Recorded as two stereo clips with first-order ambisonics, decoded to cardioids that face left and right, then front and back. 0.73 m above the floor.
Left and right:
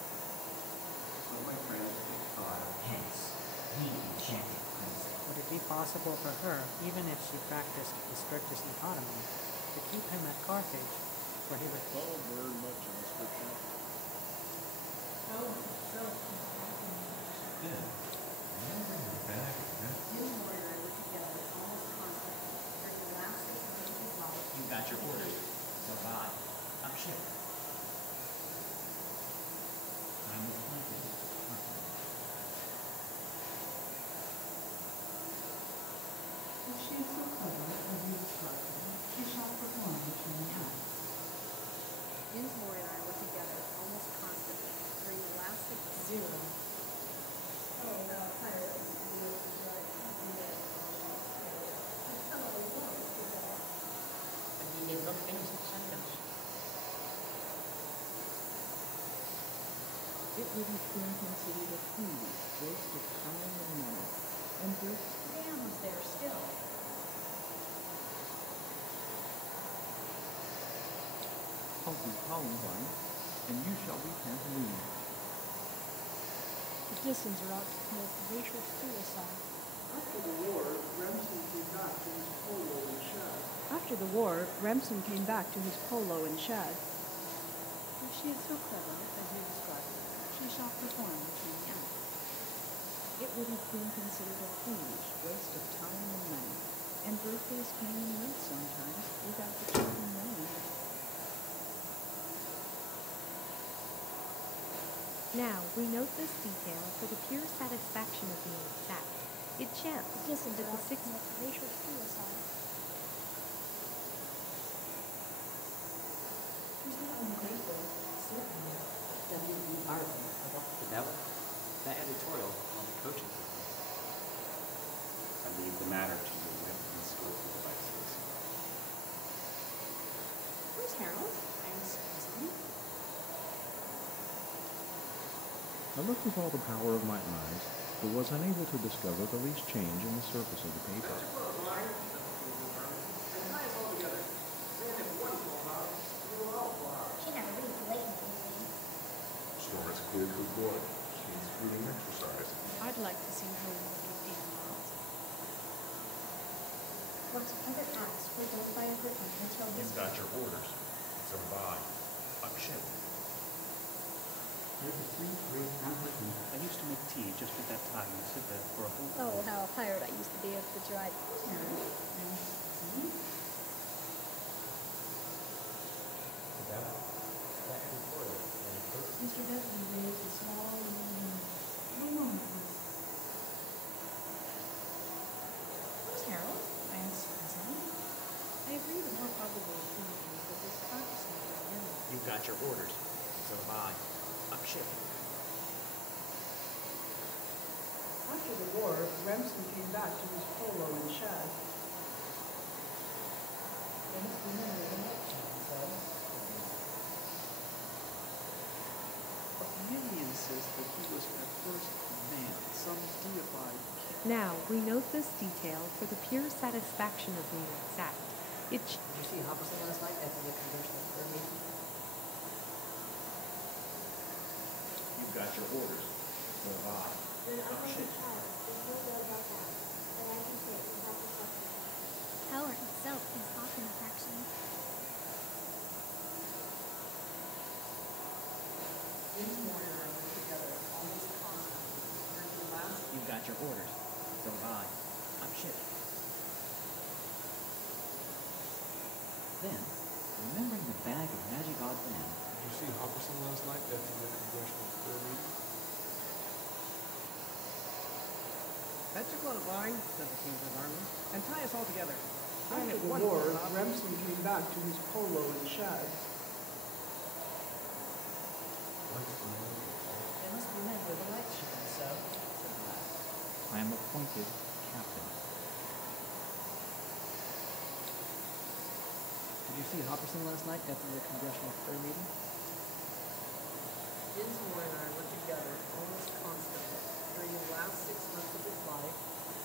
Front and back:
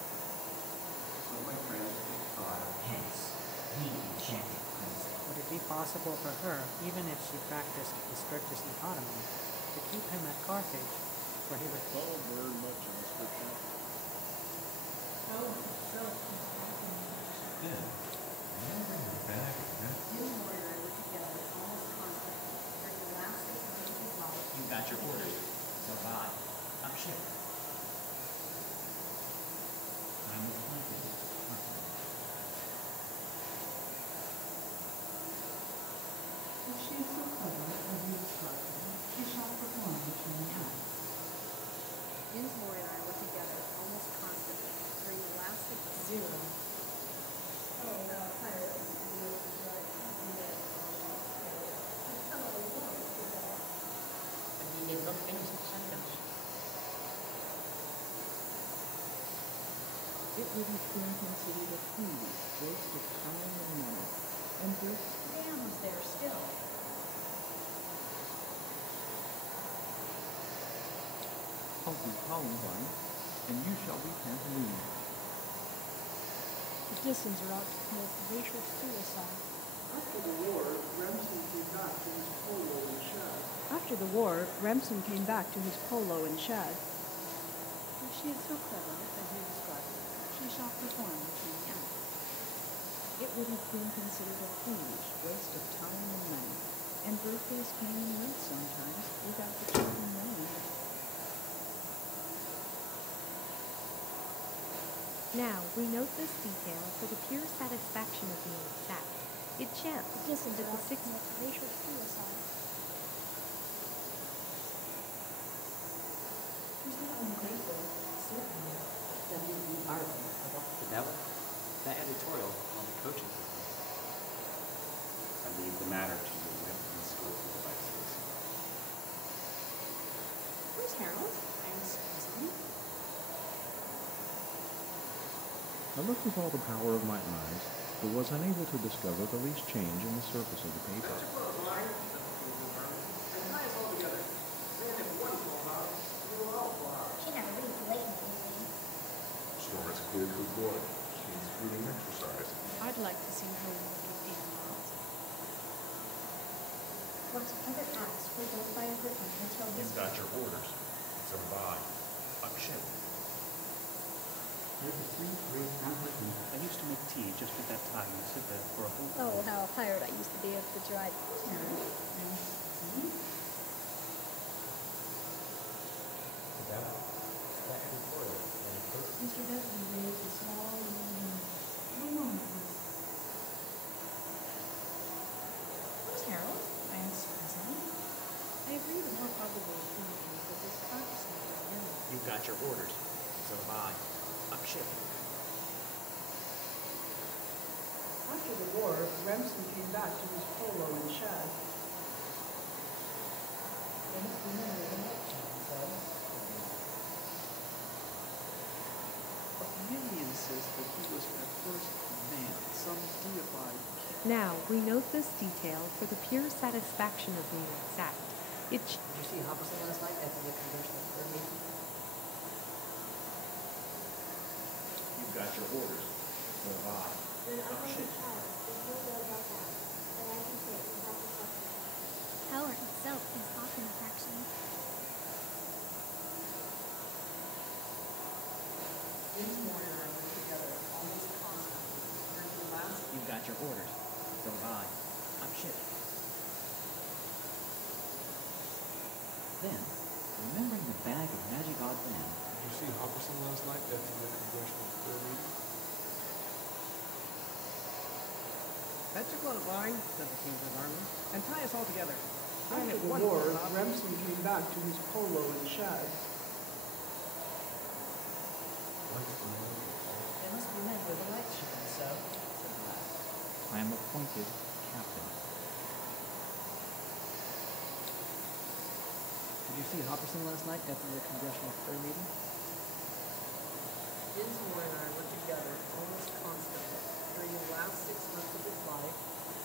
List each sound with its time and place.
1.3 s a man speaking: 80° left, 8.5 m
2.8 s a woman speaking: 120° left, 5 m
5.3 s a man speaking: 100° left, 0.9 m
11.9 s a man speaking: 160° right, 0.7 m
15.2 s a woman speaking: 175° left, 9 m
17.6 s a man speaking: straight ahead, 5 m
20.1 s a woman speaking: 45° left, 6 m
24.5 s a man speaking: 35° left, 5.5 m
30.2 s a man speaking: 170° right, 8 m
36.7 s a woman speaking: 140° left, 6 m
42.3 s a woman speaking: 140° right, 0.8 m
45.9 s a woman speaking: 50° left, 3.5 m
47.8 s a woman speaking: 80° left, 6.5 m
54.6 s a woman speaking: 140° right, 3 m
60.4 s a woman speaking: 165° right, 0.8 m
65.2 s a woman speaking: 5° left, 3.5 m
71.9 s a man speaking: 20° left, 1.1 m
76.9 s a woman speaking: 15° right, 0.5 m
79.9 s a woman speaking: straight behind, 9 m
83.7 s a woman speaking: 25° right, 0.5 m
88.0 s a woman speaking: 100° left, 1.2 m
93.2 s a woman speaking: 10° right, 1.0 m
99.7 s a door slam: 35° left, 2 m
105.3 s a woman speaking: 55° left, 0.6 m
110.2 s a woman speaking: 165° left, 0.9 m
116.8 s a woman speaking: 45° left, 4 m
119.3 s a woman speaking: 125° left, 3 m
120.7 s a man speaking: 30° left, 1.6 m
125.4 s a man speaking: 95° right, 2.0 m
130.8 s a woman speaking: 165° right, 2.5 m
135.9 s a man speaking: 130° left, 0.5 m
141.0 s a man speaking: 15° right, 9.5 m
147.2 s a woman speaking: 10° left, 5 m
149.6 s a man speaking: 65° left, 2.5 m
152.8 s a woman speaking: 160° right, 0.7 m
157.3 s a woman speaking: 65° left, 4 m
159.8 s a man speaking: 155° left, 3 m
164.8 s a man speaking: 160° left, 5 m
166.5 s a man speaking: 160° right, 1.4 m
169.2 s a woman speaking: 10° right, 0.6 m
171.2 s a woman speaking: 25° left, 6.5 m
176.5 s a man speaking: straight ahead, 3.5 m
179.2 s a woman speaking: 80° left, 5 m
186.1 s a woman speaking: 20° right, 4 m
188.7 s a woman speaking: 160° right, 1.8 m
192.1 s a man speaking: 130° left, 1.8 m
198.3 s a woman speaking: 145° left, 3.5 m
204.1 s a man speaking: 55° left, 4 m
209.6 s a man speaking: 65° left, 1.6 m
214.2 s a woman speaking: 20° left, 0.6 m
219.1 s a man speaking: 140° left, 3 m
225.2 s a man speaking: 115° left, 9 m
227.4 s a woman speaking: 100° left, 2.0 m
232.5 s a woman speaking: 170° left, 0.5 m
239.3 s a woman speaking: 25° right, 6 m
243.1 s a man speaking: 90° right, 0.9 m
249.6 s a man speaking: 170° right, 1.2 m
252.5 s a man speaking: 155° right, 2 m
259.1 s a man speaking: 10° right, 0.9 m
262.7 s a woman speaking: 150° right, 3 m
269.1 s a man speaking: 175° left, 4 m
270.4 s a man speaking: 25° left, 3 m
273.7 s a man speaking: 130° right, 0.6 m
279.7 s a man speaking: 75° left, 0.8 m
284.3 s a woman speaking: 155° right, 2.5 m